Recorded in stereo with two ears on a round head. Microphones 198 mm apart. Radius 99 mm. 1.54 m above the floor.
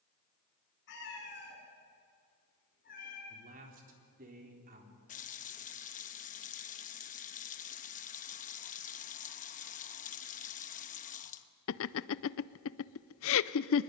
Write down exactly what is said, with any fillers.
The last day out.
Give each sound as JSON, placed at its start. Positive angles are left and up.
{"t": 0.9, "sound": "a cat meowing", "side_deg": 55, "distance_m": 6.0}
{"t": 3.3, "sound": "a man speaking", "side_deg": -40, "distance_m": 4.0}
{"t": 5.1, "sound": "a running tap", "side_deg": 35, "distance_m": 1.0}
{"t": 11.7, "sound": "laughter", "side_deg": 65, "distance_m": 0.6}